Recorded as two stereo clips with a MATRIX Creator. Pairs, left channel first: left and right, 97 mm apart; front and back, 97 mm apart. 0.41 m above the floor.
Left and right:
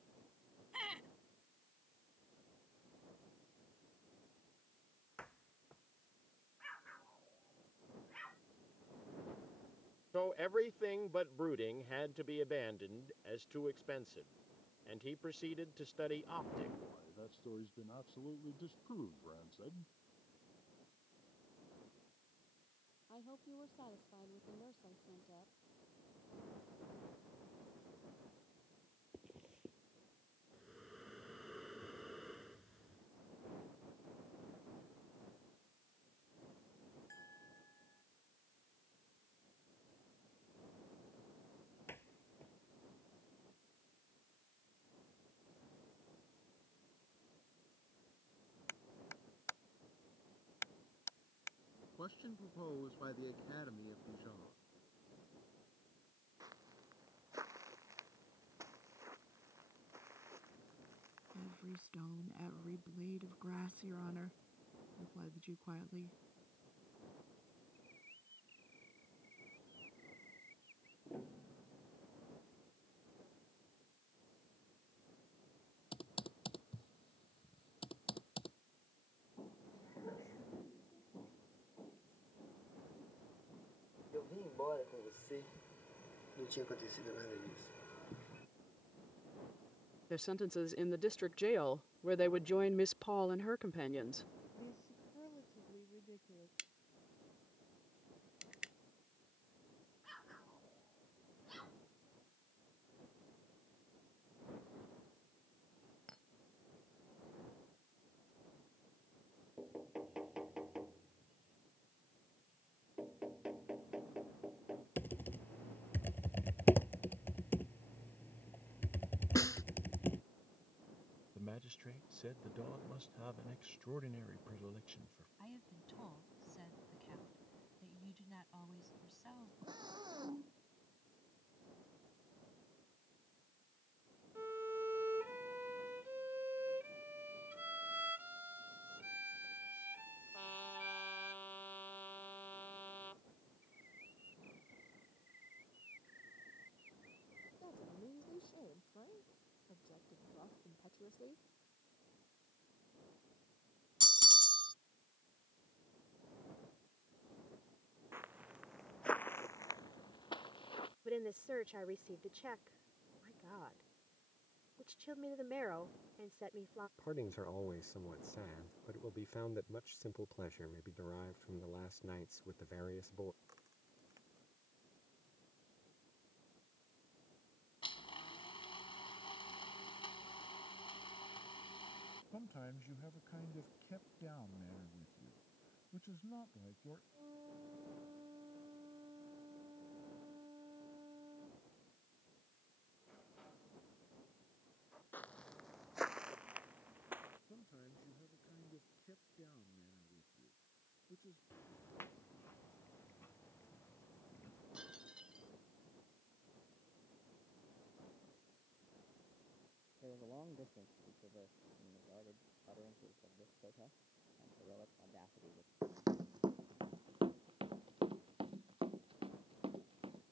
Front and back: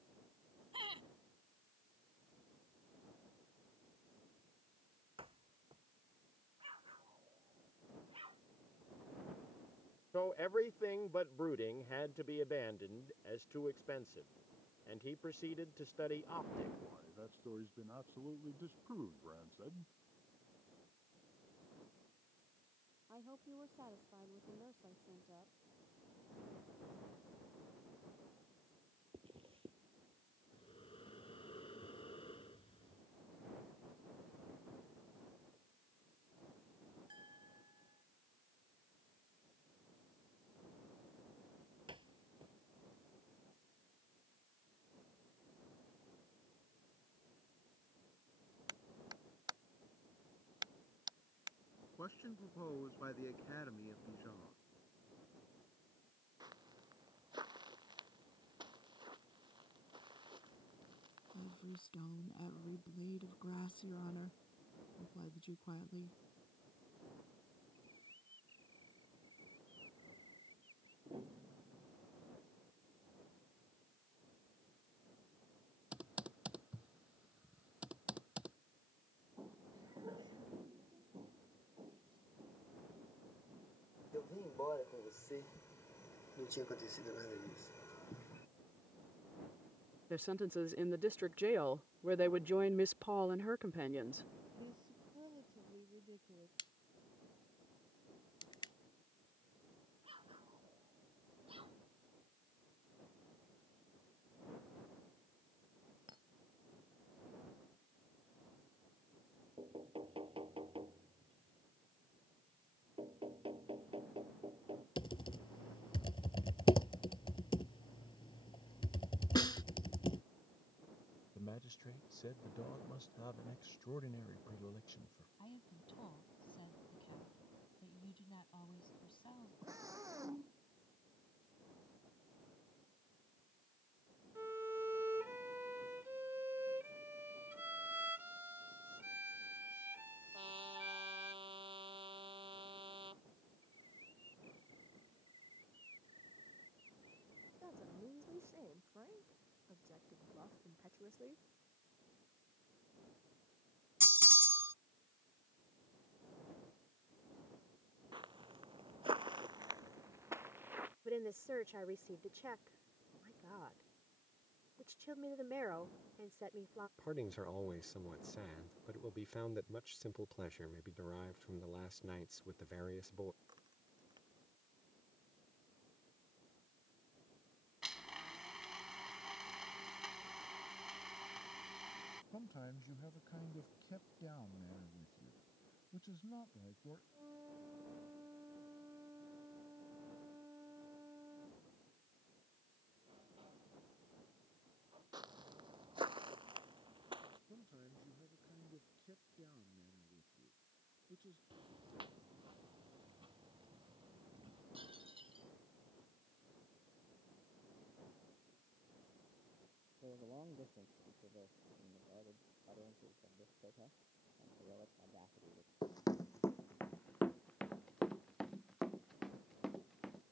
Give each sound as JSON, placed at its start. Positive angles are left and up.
{"t": 0.7, "sound": "laughter", "azimuth_deg": -170}
{"t": 5.2, "sound": "a door slam", "azimuth_deg": 170}
{"t": 6.6, "sound": "an explosion", "azimuth_deg": 170}
{"t": 10.1, "sound": "a man speaking", "azimuth_deg": 5}
{"t": 16.8, "sound": "a man speaking", "azimuth_deg": 115}
{"t": 23.1, "sound": "a woman speaking", "azimuth_deg": 120}
{"t": 29.1, "sound": "a zipper", "azimuth_deg": -170}
{"t": 30.5, "sound": "breathing", "azimuth_deg": 0}
{"t": 37.1, "sound": "a clink", "azimuth_deg": 145}
{"t": 41.9, "sound": "a door slam", "azimuth_deg": 155}
{"t": 48.7, "sound": "a clap", "azimuth_deg": 145}
{"t": 52.0, "sound": "a man speaking", "azimuth_deg": 55}
{"t": 56.4, "sound": "footsteps", "azimuth_deg": -140}
{"t": 61.3, "sound": "a woman speaking", "azimuth_deg": -15}
{"t": 67.8, "sound": "a bird", "azimuth_deg": 150}
{"t": 71.0, "sound": "a piano", "azimuth_deg": 165}
{"t": 75.9, "sound": "typing on a keyboard", "azimuth_deg": 100}
{"t": 79.4, "sound": "footsteps", "azimuth_deg": 110}
{"t": 84.1, "sound": "a man speaking", "azimuth_deg": 35}
{"t": 90.1, "sound": "a woman speaking", "azimuth_deg": 160}
{"t": 94.5, "sound": "a woman speaking", "azimuth_deg": 145}
{"t": 96.6, "sound": "a crack", "azimuth_deg": -10}
{"t": 100.0, "sound": "an explosion", "azimuth_deg": 180}
{"t": 106.1, "sound": "a clink", "azimuth_deg": 170}
{"t": 109.6, "sound": "knocking", "azimuth_deg": -170}
{"t": 115.0, "sound": "typing on a keyboard", "azimuth_deg": 20}
{"t": 119.3, "sound": "a snare drum", "azimuth_deg": 40}
{"t": 121.3, "sound": "a man speaking", "azimuth_deg": -15}
{"t": 125.4, "sound": "a woman speaking", "azimuth_deg": 0}
{"t": 129.6, "sound": "a scream", "azimuth_deg": -130}
{"t": 134.3, "sound": "a violin", "azimuth_deg": -135}
{"t": 140.3, "sound": "a trumpet", "azimuth_deg": 160}
{"t": 143.6, "sound": "a bird", "azimuth_deg": -160}
{"t": 147.6, "sound": "a woman speaking", "azimuth_deg": 115}
{"t": 154.0, "sound": "a bell", "azimuth_deg": -115}
{"t": 158.1, "sound": "footsteps", "azimuth_deg": -150}
{"t": 161.1, "sound": "a woman speaking", "azimuth_deg": -150}
{"t": 167.0, "sound": "a man speaking", "azimuth_deg": 85}
{"t": 173.4, "sound": "a crack", "azimuth_deg": -145}
{"t": 177.8, "sound": "a blender", "azimuth_deg": 95}
{"t": 182.3, "sound": "a man speaking", "azimuth_deg": 35}
{"t": 187.1, "sound": "a flute", "azimuth_deg": -120}
{"t": 193.0, "sound": "a sliding door", "azimuth_deg": 180}
{"t": 195.1, "sound": "footsteps", "azimuth_deg": 155}
{"t": 197.5, "sound": "a man speaking", "azimuth_deg": 140}
{"t": 201.5, "sound": "ticking", "azimuth_deg": 155}
{"t": 204.7, "sound": "dishes clattering", "azimuth_deg": -170}
{"t": 210.0, "sound": "a man speaking", "azimuth_deg": -160}
{"t": 215.8, "sound": "running footsteps", "azimuth_deg": -35}